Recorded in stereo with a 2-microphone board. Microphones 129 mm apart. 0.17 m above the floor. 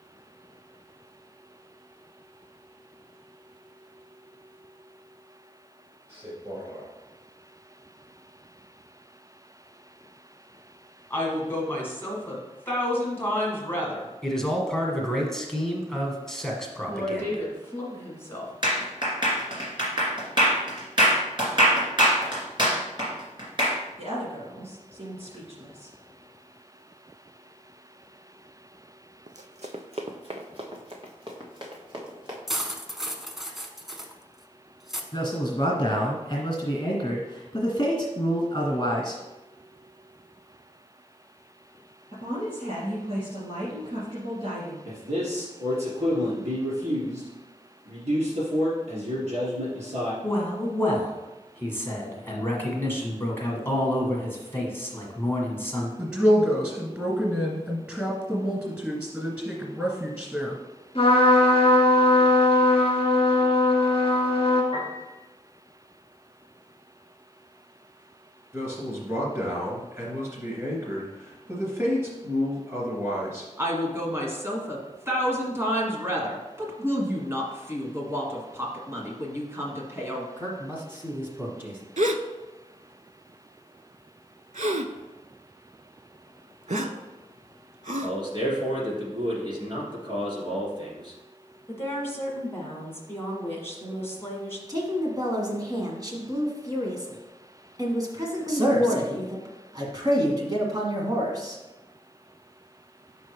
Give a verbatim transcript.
Se borra. I will go myself a thousand times rather. It is all part of a great scheme of sex propaganda. Lord David flung himself. The other girls seemed speechless. The vessel was brought down and was to be anchored, but the fates ruled otherwise. Upon his head he placed a light and comfortable diadem. If this or its equivalent be refused, reduce the fort as your judgment decides. Well, well, he said, and recognition broke out all over his face like morning sun. The Drilgos had broken in and trapped the multitudes that had taken refuge there. The vessel was brought down and was to be anchored, but the fates ruled otherwise. I will go myself a thousand times rather. But will you not feel the want of pocket money when you come to pay our... Kirk must see this book, Jason. Follows therefore that the good is not the cause of all things. But there are certain bounds beyond which the most slavish... Taking the bellows in hand, she blew furiously, and was presently... Sir, said he, I pray you to get upon your horse.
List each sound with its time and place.
6.1 s a man speaking: 15° right (ahead or behind), 2.5 m
11.1 s a woman speaking: 15° left (ahead or behind), 1.5 m
14.2 s a man speaking: 5° left (ahead or behind), 1.1 m
16.9 s a woman speaking: 20° left (ahead or behind), 1.8 m
18.6 s a clap: 40° right (ahead or behind), 2.5 m
24.0 s a woman speaking: 55° right (ahead or behind), 2.5 m
29.3 s running footsteps: 75° right (ahead or behind), 0.5 m; by 32.4 s 35° right (ahead or behind), 2.5 m
32.5 s cutlery clinking: centre (ahead or behind), 0.8 m
35.1 s a man speaking: 35° left (ahead or behind), 2 m
42.1 s a woman speaking: 45° right (ahead or behind), 2.5 m
44.9 s a man speaking: 55° right (ahead or behind), 2.5 m
50.2 s a man speaking: 15° left (ahead or behind), 1.4 m
56.0 s a woman speaking: 5° right (ahead or behind), 1.8 m
61.0 s a trumpet: 45° left (ahead or behind), 1.5 m
64.7 s a piano: 45° right (ahead or behind), 2.5 m
68.5 s a man speaking: 20° right (ahead or behind), 2.5 m
73.6 s a woman speaking: 20° right (ahead or behind), 1.6 m
80.4 s a man speaking: 15° right (ahead or behind), 1.2 m
82.0 s a gasp: 70° right (ahead or behind), 0.5 m
87.9 s a man speaking: 35° right (ahead or behind), 2.5 m
91.7 s a woman speaking: 20° left (ahead or behind), 1.3 m
94.7 s a woman speaking: 30° right (ahead or behind), 1.4 m
98.5 s a man speaking: 30° right (ahead or behind), 1.4 m